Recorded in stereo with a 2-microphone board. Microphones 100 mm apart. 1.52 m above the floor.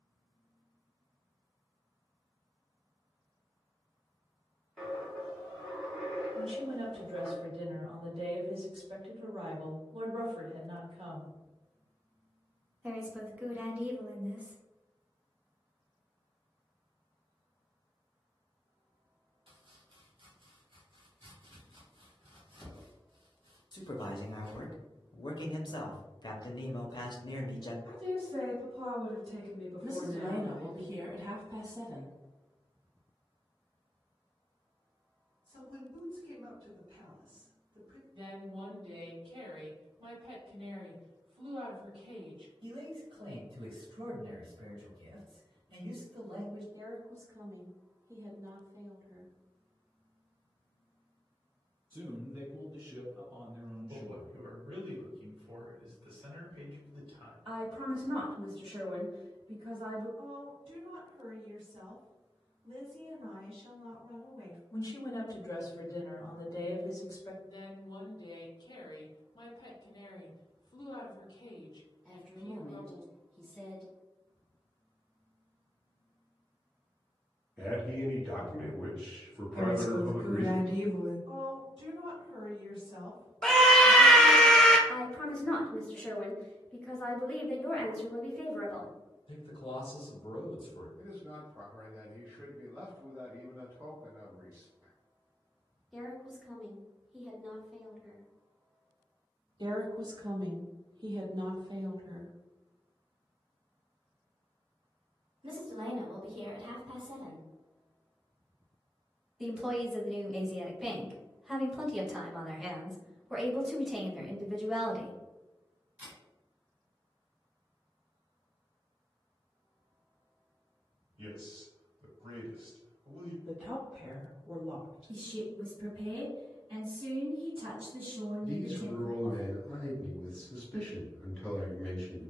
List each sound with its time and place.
4.8 s a dropped coin: 5° left (ahead or behind), 1.0 m
6.3 s a woman speaking: 80° right, 1.0 m
12.8 s a woman speaking: 15° right (ahead or behind), 0.6 m
19.5 s chopping: 65° right (ahead or behind), 0.8 m
23.7 s a man speaking: 50° left (ahead or behind), 0.5 m
27.9 s a woman speaking: 65° right (ahead or behind), 1.4 m
29.8 s a woman speaking: 40° right (ahead or behind), 1.2 m
35.5 s a woman speaking: 60° right (ahead or behind), 1.3 m
38.1 s a woman speaking: 60° right (ahead or behind), 1.1 m
42.6 s a man speaking: 70° right (ahead or behind), 1.3 m
46.7 s a woman speaking: 30° right (ahead or behind), 0.6 m
51.9 s a man speaking: 30° right (ahead or behind), 1.2 m
53.9 s a man speaking: 70° right (ahead or behind), 1.2 m
57.5 s a woman speaking: 75° right (ahead or behind), 1.3 m
60.2 s a woman speaking: 80° right, 1.3 m
64.7 s a woman speaking: 40° left (ahead or behind), 0.6 m
67.5 s a woman speaking: 50° left (ahead or behind), 0.6 m
72.0 s a woman speaking: 5° left (ahead or behind), 1.3 m
77.6 s a man speaking: centre (ahead or behind), 0.5 m
79.5 s a woman speaking: 60° right (ahead or behind), 1.2 m
81.3 s a woman speaking: 65° right (ahead or behind), 1.3 m
83.4 s a scream: 5° left (ahead or behind), 0.5 m
84.9 s a woman speaking: 10° left (ahead or behind), 0.7 m
89.3 s a man speaking: 75° left (ahead or behind), 0.7 m
91.0 s a man speaking: 20° right (ahead or behind), 0.5 m
95.9 s a woman speaking: 5° right (ahead or behind), 0.8 m
99.6 s a woman speaking: 50° right (ahead or behind), 0.5 m
105.4 s a woman speaking: 75° right (ahead or behind), 1.1 m
109.4 s a woman speaking: 5° right (ahead or behind), 0.6 m
116.0 s a camera shutter: 15° right (ahead or behind), 1.7 m
121.2 s a man speaking: 75° right (ahead or behind), 1.3 m
123.5 s a woman speaking: 10° right (ahead or behind), 0.7 m
125.1 s a woman speaking: 65° right (ahead or behind), 1.5 m
128.4 s a man speaking: 10° left (ahead or behind), 1.1 m